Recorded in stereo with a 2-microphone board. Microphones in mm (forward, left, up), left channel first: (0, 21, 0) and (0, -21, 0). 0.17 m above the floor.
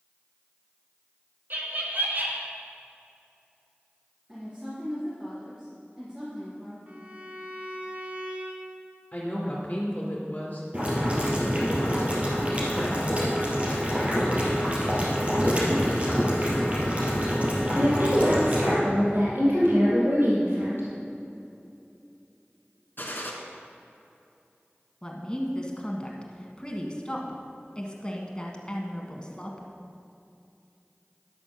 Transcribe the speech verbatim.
I know how painful it was. Quickly unstable that incomparable reading effect. What means this conduct? Prithee stop, exclaimed that admirable slop.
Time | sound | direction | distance
1.5 | laughter | 45° right (ahead or behind) | 2 m
4.3 | a woman speaking | 25° right (ahead or behind) | 3.5 m
6.9 | a violin | 35° right (ahead or behind) | 1.4 m
9.1 | a woman speaking | 35° left (ahead or behind) | 2.5 m
10.7 | boiling | 30° right (ahead or behind) | 3 m
17.7 | a woman speaking | 70° right (ahead or behind) | 3.5 m
23.0 | a gunshot | 50° left (ahead or behind) | 1.5 m
25.0 | a woman speaking | 20° left (ahead or behind) | 1.4 m